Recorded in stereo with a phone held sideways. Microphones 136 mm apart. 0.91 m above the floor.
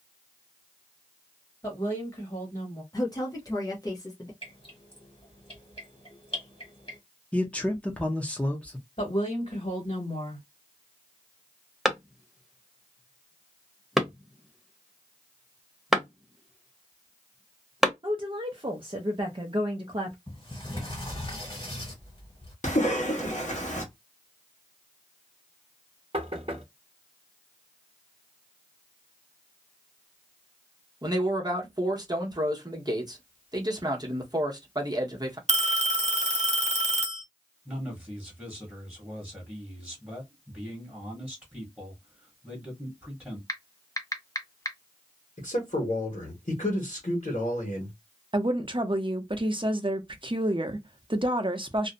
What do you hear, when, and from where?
1.6 s a woman speaking: 25° left (ahead or behind), 1.3 m
2.9 s a woman speaking: 30° left (ahead or behind), 0.7 m
4.4 s dripping: 45° left (ahead or behind), 1.6 m
7.3 s a man speaking: 10° left (ahead or behind), 0.5 m
9.0 s a woman speaking: 50° left (ahead or behind), 1.4 m
11.8 s a clap: centre (ahead or behind), 0.8 m
18.0 s a woman speaking: 40° right (ahead or behind), 0.5 m
20.3 s a sliding door: 40° left (ahead or behind), 1.5 m
22.6 s a cough: 60° left (ahead or behind), 1.0 m
26.1 s knocking: 45° right (ahead or behind), 0.8 m
31.0 s a man speaking: 30° right (ahead or behind), 1.0 m
35.5 s a phone ringing: 60° right (ahead or behind), 0.7 m
37.6 s a man speaking: 10° right (ahead or behind), 1.1 m
43.5 s typing on a keyboard: 25° left (ahead or behind), 0.5 m
45.4 s a man speaking: 65° left (ahead or behind), 1.2 m
48.3 s a woman speaking: 35° right (ahead or behind), 0.6 m